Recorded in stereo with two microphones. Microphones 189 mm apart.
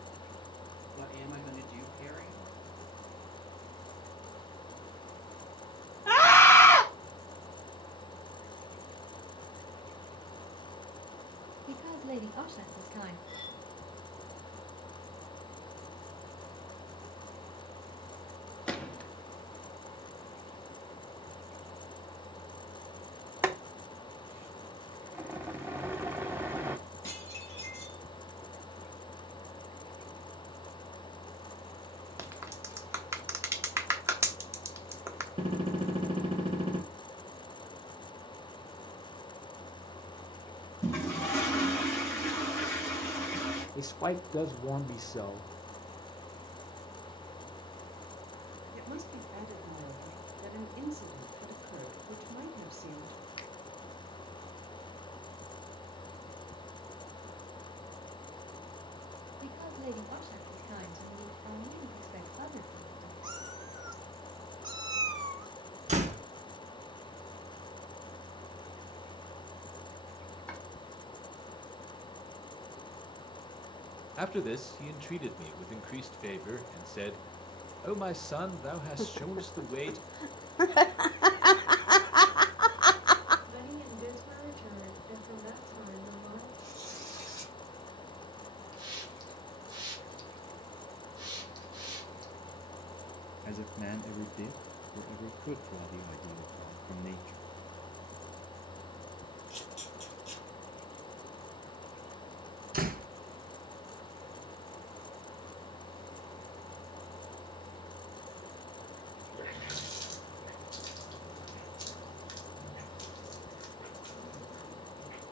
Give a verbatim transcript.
What am I going to do, Carrie? Ah! Because Lady Oshens is kind. A spike does warm me so. It must be added, however, that an incident had occurred which might have seemed because Lady Oshens is kind to me, I needn't expect other people to. After this, he entreated me with increased favor, and said, "O my son, thou hast shown us the way to..." Money and goods were returned, and from that time the royal... As if man ever did, or ever could draw the ideal God from nature.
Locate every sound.
0.9 s a woman speaking: 75° left (ahead or behind), 2.5 m
6.1 s a scream: 15° left (ahead or behind), 0.7 m
11.7 s a woman speaking: 55° right (ahead or behind), 1.6 m
13.3 s cutlery clinking: 20° left (ahead or behind), 5.5 m
18.7 s a gunshot: 5° left (ahead or behind), 1.1 m
23.4 s boiling: 15° right (ahead or behind), 0.8 m
27.0 s dishes clattering: 15° left (ahead or behind), 5.5 m
32.2 s a crack: 15° right (ahead or behind), 1.2 m
35.4 s a gunshot: 30° right (ahead or behind), 3 m
40.8 s a toilet flushing: 15° left (ahead or behind), 3.5 m
43.8 s a man speaking: 20° left (ahead or behind), 0.7 m
48.7 s a woman speaking: 65° right (ahead or behind), 1.4 m
53.4 s a finger snap: 30° left (ahead or behind), 0.7 m
59.4 s a woman speaking: 55° right (ahead or behind), 1.5 m
63.2 s a cat meowing: 25° right (ahead or behind), 0.9 m
65.9 s a door slam: 40° right (ahead or behind), 1.0 m
70.5 s chopping: 10° left (ahead or behind), 2 m
74.2 s a man speaking: 5° left (ahead or behind), 0.9 m
79.0 s laughter: 25° left (ahead or behind), 0.5 m
83.5 s a woman speaking: 60° right (ahead or behind), 3 m
86.6 s tearing paper: 20° left (ahead or behind), 6 m
88.7 s a hiss: 25° right (ahead or behind), 2.5 m
93.5 s a man speaking: 55° left (ahead or behind), 0.7 m
99.5 s a camera shutter: 40° left (ahead or behind), 4.5 m
102.7 s a door slam: 55° right (ahead or behind), 0.6 m
109.3 s a running tap: 25° left (ahead or behind), 2.0 m